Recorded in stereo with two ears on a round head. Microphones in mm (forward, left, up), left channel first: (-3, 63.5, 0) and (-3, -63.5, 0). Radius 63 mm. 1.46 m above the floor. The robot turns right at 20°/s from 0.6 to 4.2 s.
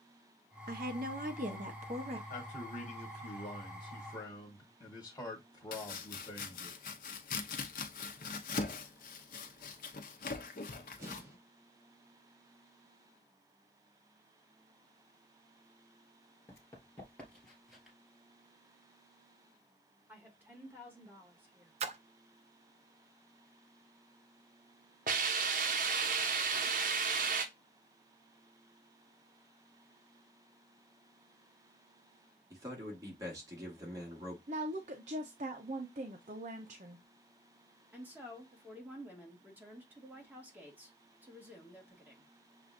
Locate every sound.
0.7 s a woman speaking: 75° right, 1.1 m; by 2.2 s 45° right, 1.1 m
2.3 s a man speaking: 115° left, 1.1 m; by 6.7 s 155° left, 1.1 m
5.7 s chopping: 70° left (ahead or behind), 0.8 m
11.0 s an explosion: 25° right (ahead or behind), 4.5 m
16.5 s running footsteps: 20° left (ahead or behind), 1.7 m; by 18.0 s 5° right (ahead or behind), 1.8 m
20.1 s a woman speaking: 15° right (ahead or behind), 2 m
21.8 s a splash: 50° right (ahead or behind), 0.5 m
25.1 s a hiss: 65° right (ahead or behind), 0.8 m
32.5 s a man speaking: 25° right (ahead or behind), 1.8 m
34.5 s a woman speaking: 50° right (ahead or behind), 0.6 m
37.9 s a woman speaking: 15° right (ahead or behind), 1.6 m